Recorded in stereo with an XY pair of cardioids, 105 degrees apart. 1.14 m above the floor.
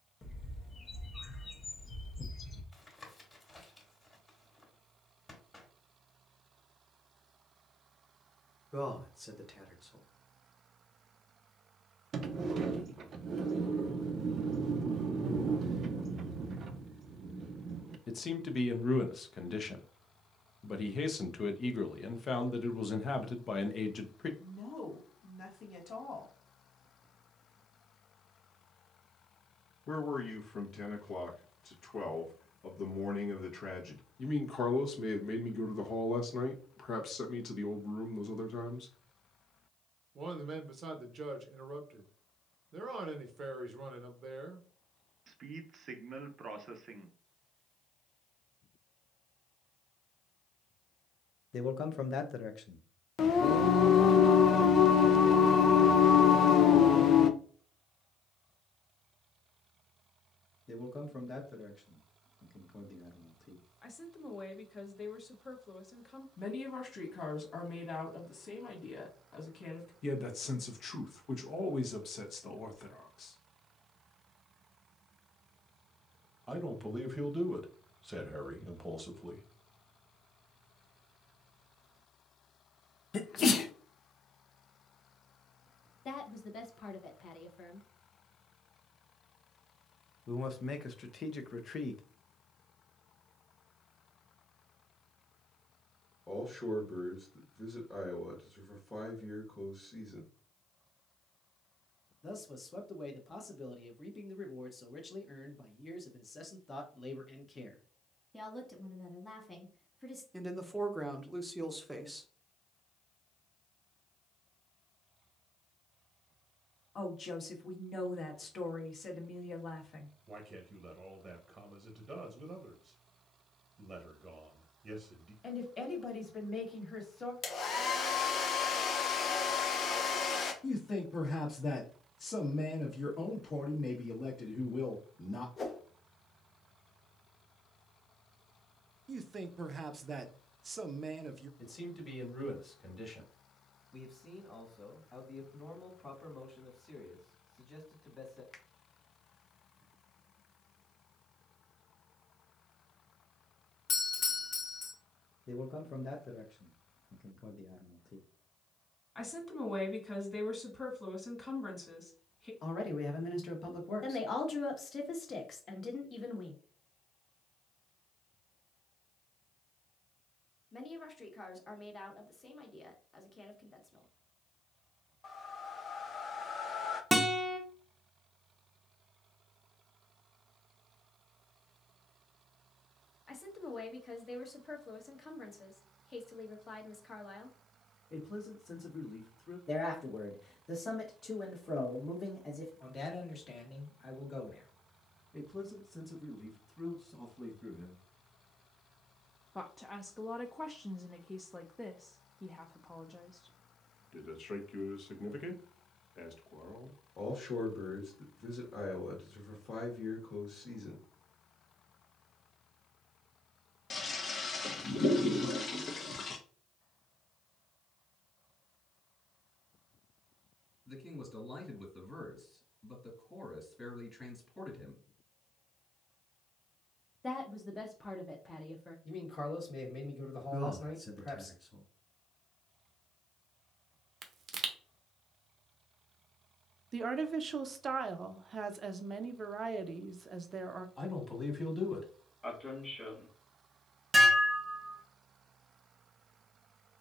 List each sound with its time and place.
0.2 s a bird: 35° left, 0.7 m
2.7 s tapping: 20° left, 1.7 m
8.7 s a man speaking: straight ahead, 1.0 m
12.1 s a sliding door: 55° right, 0.5 m
18.1 s a man speaking: 40° left, 0.7 m
24.4 s a woman speaking: 60° left, 1.7 m
29.9 s a man speaking: 70° left, 1.2 m
34.2 s a man speaking: 60° left, 1.0 m
40.1 s a man speaking: 55° right, 0.7 m
45.3 s a man speaking: 55° right, 0.6 m
51.5 s a man speaking: 60° left, 0.6 m
53.2 s singing: 60° left, 0.5 m
60.7 s a man speaking: 30° left, 1.0 m
63.8 s a woman speaking: 30° left, 0.9 m
66.4 s a woman speaking: 60° left, 1.7 m
70.0 s a man speaking: 55° left, 1.0 m
76.5 s a man speaking: 15° right, 1.0 m
83.1 s a sneeze: 50° left, 0.7 m
86.0 s a woman speaking: 60° left, 0.9 m
90.3 s a man speaking: 45° left, 0.7 m
96.3 s a man speaking: 15° left, 1.2 m
102.2 s a man speaking: 25° left, 0.9 m
108.3 s a woman speaking: 5° left, 1.5 m
110.3 s a woman speaking: 10° right, 0.8 m
117.0 s a woman speaking: 45° left, 1.3 m
120.3 s a man speaking: 40° right, 0.8 m
125.4 s a woman speaking: 35° left, 1.6 m
127.4 s a hair dryer: 60° left, 0.8 m
130.6 s a man speaking: 40° left, 1.2 m
135.6 s a whoosh: 35° left, 0.8 m
139.1 s a man speaking: 40° right, 0.6 m
141.6 s a man speaking: 25° left, 1.6 m
143.9 s a man speaking: 20° left, 1.7 m
148.5 s a finger snap: 20° left, 0.8 m
153.9 s a doorbell: 40° left, 1.3 m
155.5 s a man speaking: 40° left, 0.7 m
159.2 s a woman speaking: 15° left, 1.8 m
162.6 s a man speaking: 55° left, 1.3 m
164.0 s a woman speaking: 45° left, 1.3 m
170.7 s a woman speaking: 25° left, 1.3 m
175.2 s a whoosh: 45° left, 0.6 m
177.1 s a guitar: 5° right, 0.8 m
183.3 s a woman speaking: 35° left, 1.1 m
188.1 s a man speaking: 45° left, 1.3 m
189.7 s a man speaking: 30° left, 1.0 m
192.8 s a man speaking: 40° left, 1.6 m
195.3 s a man speaking: 5° right, 1.2 m
199.6 s a woman speaking: 10° left, 0.5 m
204.1 s a man speaking: 55° left, 1.0 m
207.2 s a man speaking: 55° left, 1.4 m
213.9 s a toilet flushing: 45° left, 0.9 m
220.9 s a man speaking: 10° left, 1.8 m
227.2 s a woman speaking: 15° left, 0.8 m
229.1 s a man speaking: 55° left, 1.4 m
230.5 s a man speaking: 10° left, 1.8 m
234.2 s a pop: 60° right, 0.7 m
236.9 s a woman speaking: 45° right, 0.6 m
241.0 s a man speaking: 10° left, 1.6 m
242.4 s a man speaking: 5° left, 1.3 m
244.1 s dishes clattering: 20° right, 1.0 m